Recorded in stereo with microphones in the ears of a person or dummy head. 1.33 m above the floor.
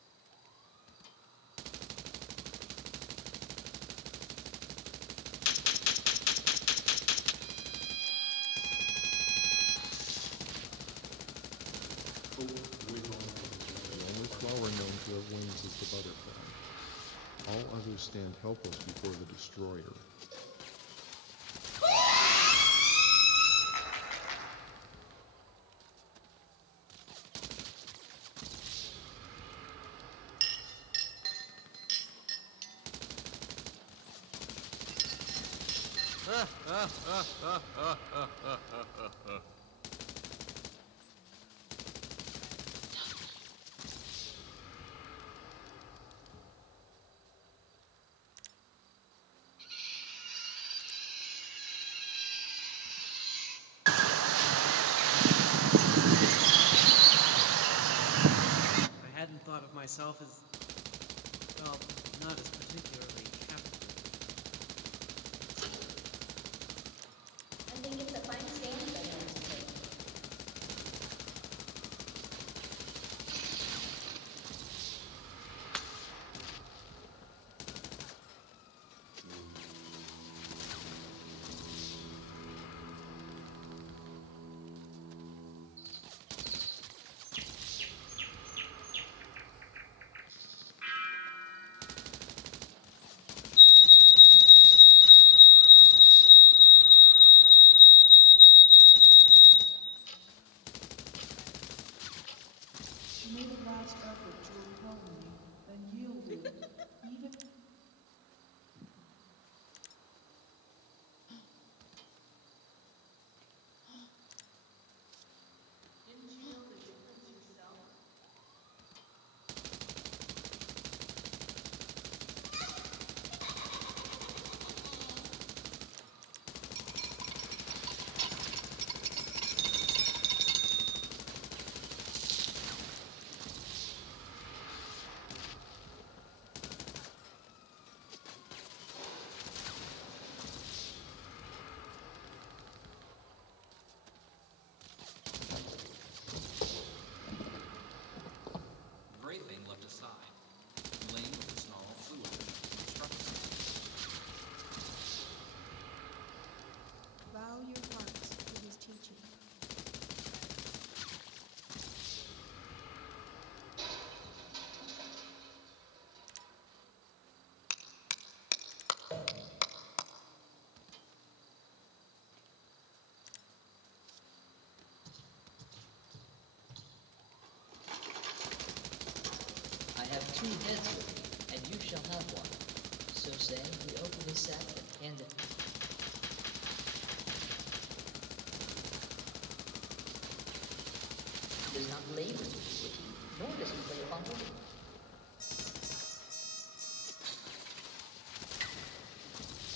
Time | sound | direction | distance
5.5 | a gunshot | 80° left | 0.8 m
7.4 | a violin | 25° right (ahead or behind) | 4 m
9.9 | a dropped coin | 65° left (ahead or behind) | 2 m
12.3 | a man speaking | 35° left (ahead or behind) | 3 m
13.9 | a man speaking | 65° left (ahead or behind) | 0.6 m
20.3 | a cowbell | 20° right (ahead or behind) | 5.5 m
21.8 | a scream | 85° left | 3 m
23.7 | a clap | 40° left (ahead or behind) | 8 m
30.4 | a clink | 45° right (ahead or behind) | 1.9 m
36.3 | laughter | 65° right (ahead or behind) | 0.6 m
42.9 | whispering | 25° right (ahead or behind) | 0.8 m
49.6 | cutlery clinking | centre (ahead or behind) | 3 m
53.9 | a bird | 70° right (ahead or behind) | 0.6 m
59.0 | a woman speaking | 45° left (ahead or behind) | 1.2 m
65.5 | a microwave | 75° right (ahead or behind) | 4 m
67.7 | a woman speaking | centre (ahead or behind) | 8 m
73.2 | tearing paper | 20° right (ahead or behind) | 4 m
75.7 | breaking glass | 5° left (ahead or behind) | 0.6 m
79.2 | singing | 80° right | 1.6 m
85.8 | a bird | 10° right (ahead or behind) | 1.0 m
90.8 | a bell | 10° right (ahead or behind) | 5.5 m
93.6 | a fire alarm | 45° left (ahead or behind) | 3 m
100.1 | ticking | 40° left (ahead or behind) | 1.2 m
103.2 | a woman speaking | 45° right (ahead or behind) | 3 m
106.3 | a giggle | 50° left (ahead or behind) | 0.7 m
108.8 | a thud | 20° right (ahead or behind) | 1.4 m
111.3 | a gasp | 40° left (ahead or behind) | 1.5 m
116.0 | a woman speaking | 45° right (ahead or behind) | 7 m
122.4 | laughter | 40° left (ahead or behind) | 6.5 m
126.8 | cutlery clinking | 30° right (ahead or behind) | 4.5 m
129.6 | a bell | 55° right (ahead or behind) | 1.0 m
132.1 | a dropped coin | 30° right (ahead or behind) | 0.7 m
138.9 | crushing | 15° left (ahead or behind) | 9 m
145.3 | footsteps | 65° left (ahead or behind) | 4.5 m
149.1 | a man speaking | 85° right | 2.5 m
157.3 | a woman speaking | 85° right | 1.7 m
163.8 | crushing | 25° right (ahead or behind) | 3.5 m
167.7 | a clap | 45° left (ahead or behind) | 1.0 m
169.1 | a pop | 10° left (ahead or behind) | 1.3 m
175.1 | footsteps | 55° right (ahead or behind) | 3 m
177.4 | a drawer | 40° right (ahead or behind) | 2 m
179.9 | a man speaking | 35° right (ahead or behind) | 2 m
185.4 | a gunshot | 10° left (ahead or behind) | 1.1 m
191.7 | a man speaking | 10° left (ahead or behind) | 3.5 m
195.4 | an alarm clock | 20° left (ahead or behind) | 8 m
197.2 | an explosion | 60° right (ahead or behind) | 4 m
198.6 | tapping | 30° right (ahead or behind) | 3.5 m